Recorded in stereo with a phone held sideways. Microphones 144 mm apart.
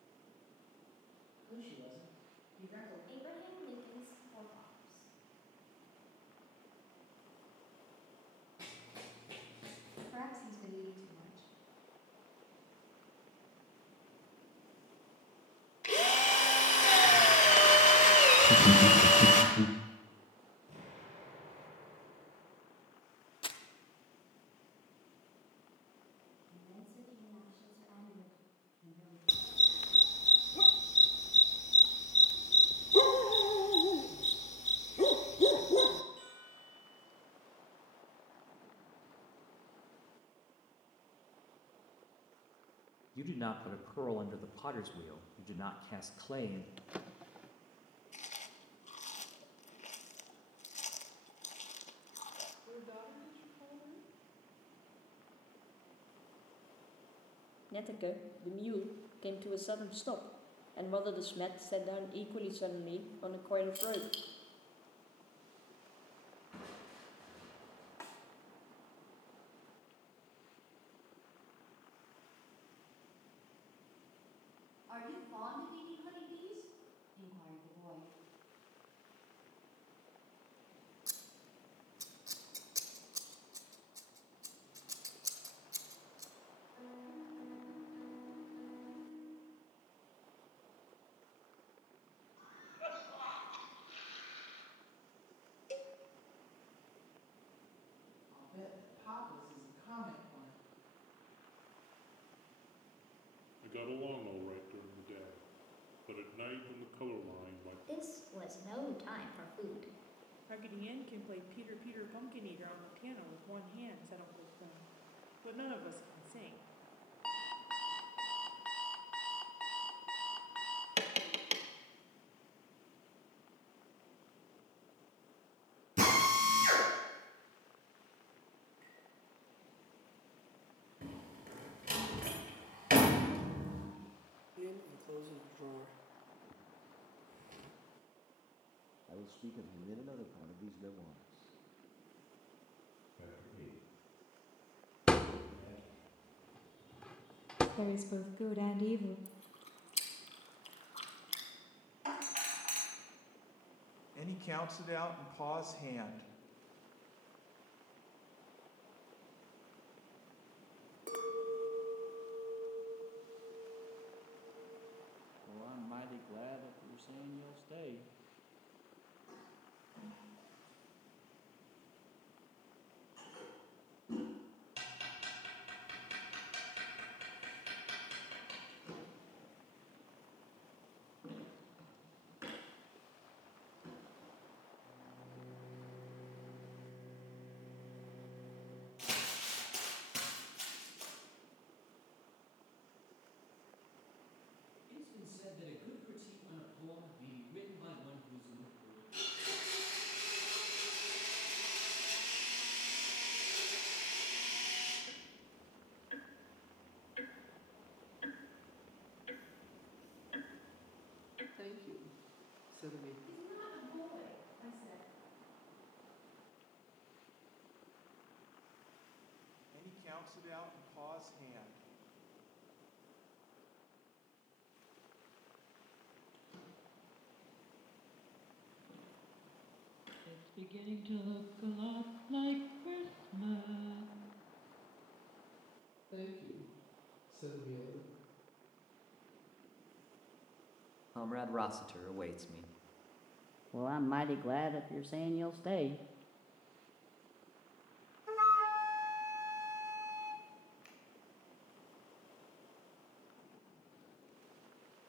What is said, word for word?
No, she wasn't. He reckled. Abraham Lincoln's forefathers. Perhaps he's been eating too much. You do not put a pearl under the potter's wheel. You do not cast clay in. Netteke, the mule, came to a sudden stop, and Mother de Smet sat down equally suddenly on a coil of rope. Are you fond of eating honeybees? Inquired the boy. I'll bet Papa's is a comic one. I got along all right during the day, but at night when the color line might... This was no time for food. Raggedy Ann can play Peter Peter Pumpkin Eater on the piano with one hand, said Uncle Clem, but none of us can sing. Closing the drawer. I will speak of him in another part of these memoirs. There is both good and evil. And he counts it out in Pa's hand. I'm mighty glad that you're saying you'll stay. Said that a good critique on a poem be written by one who's in the poet. Thank you, said me. He's not a boy, I said. And he counts it out in Pa's hand. It's beginning to look a lot like Christmas. Thank you, said Amelia. Comrade Rossiter awaits me. Well, I'm mighty glad if you're saying you'll stay.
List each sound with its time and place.
1.5 s a man speaking: 70° right (ahead or behind), 3.5 m; by 3.0 s 55° right (ahead or behind), 5.5 m
3.1 s a woman speaking: 30° left (ahead or behind), 5 m
8.6 s running footsteps: 20° right (ahead or behind), 5.5 m; by 10.0 s 35° right (ahead or behind), 5 m
10.1 s a woman speaking: 25° right (ahead or behind), 6 m
15.8 s a drill: 60° left (ahead or behind), 1.6 m
18.4 s laughter: 40° left (ahead or behind), 0.7 m
20.7 s an explosion: 55° right (ahead or behind), 3.5 m
23.4 s crumpling: 35° left (ahead or behind), 0.7 m
26.5 s a woman speaking: 15° right (ahead or behind), 6.5 m
29.3 s a dog barking: 50° left (ahead or behind), 0.8 m
36.2 s a chime: 65° right (ahead or behind), 9 m
43.1 s a man speaking: 25° left (ahead or behind), 1.2 m
46.8 s a drawer: 10° right (ahead or behind), 0.5 m
48.1 s chewing: 55° left (ahead or behind), 0.6 m
52.6 s a woman speaking: 35° right (ahead or behind), 2.5 m
57.7 s a woman speaking: 40° left (ahead or behind), 1.3 m
63.8 s keys jangling: 85° right, 1.5 m
66.5 s crushing: 5° right (ahead or behind), 7 m
68.0 s a snare drum: 20° left (ahead or behind), 1.9 m
74.9 s a woman speaking: 20° right (ahead or behind), 6.5 m
81.1 s scissors: 25° right (ahead or behind), 1.0 m
86.8 s a piano: 10° right (ahead or behind), 5 m
92.4 s a cough: 45° left (ahead or behind), 3.5 m
95.7 s a cowbell: 55° left (ahead or behind), 1.3 m
98.3 s a woman speaking: 40° right (ahead or behind), 6.5 m
103.6 s a man speaking: 70° right (ahead or behind), 1.7 m
107.9 s a woman speaking: centre (ahead or behind), 3.5 m
110.5 s a woman speaking: 65° right (ahead or behind), 1.5 m
117.2 s an alarm clock: 5° left (ahead or behind), 0.9 m
121.0 s tapping: 50° right (ahead or behind), 1.0 m
126.0 s a drill: 60° right (ahead or behind), 7 m
128.8 s tapping: 80° right, 5 m
131.0 s a door slam: 80° right, 3.5 m
134.6 s a drawer: 65° right (ahead or behind), 0.9 m
139.1 s a man speaking: 25° right (ahead or behind), 0.8 m
143.2 s a man speaking: 55° left (ahead or behind), 5.5 m
145.1 s a thud: 5° left (ahead or behind), 0.7 m
147.8 s a woman speaking: 40° left (ahead or behind), 0.9 m
149.2 s chewing: 50° left (ahead or behind), 1.5 m
152.1 s a doorbell: 60° right (ahead or behind), 2.5 m
154.2 s a man speaking: 20° left (ahead or behind), 1.2 m
161.1 s a clink: 60° right (ahead or behind), 0.7 m
165.5 s a man speaking: 45° right (ahead or behind), 0.8 m
169.3 s a toilet flushing: 25° left (ahead or behind), 4.5 m
174.8 s ticking: 45° right (ahead or behind), 4.5 m
178.7 s a drawer: 20° right (ahead or behind), 4.5 m
184.8 s a microwave: 60° left (ahead or behind), 2.5 m
189.0 s crumpling: 5° right (ahead or behind), 6 m
194.9 s a man speaking: 45° right (ahead or behind), 7.5 m
199.1 s a blender: 65° right (ahead or behind), 6 m
205.1 s ticking: 50° left (ahead or behind), 0.9 m
211.6 s a woman speaking: 10° right (ahead or behind), 2.5 m
213.2 s a woman speaking: 60° right (ahead or behind), 6 m
219.7 s a man speaking: 25° right (ahead or behind), 1.8 m
226.3 s a drawer: 45° left (ahead or behind), 4 m
230.3 s singing: 40° right (ahead or behind), 1.3 m
236.1 s a woman speaking: 50° left (ahead or behind), 3 m
241.2 s a man speaking: centre (ahead or behind), 1.5 m
243.7 s a man speaking: 10° right (ahead or behind), 0.5 m
248.3 s a flute: 20° right (ahead or behind), 1.0 m
250.8 s a finger snap: 5° right (ahead or behind), 3 m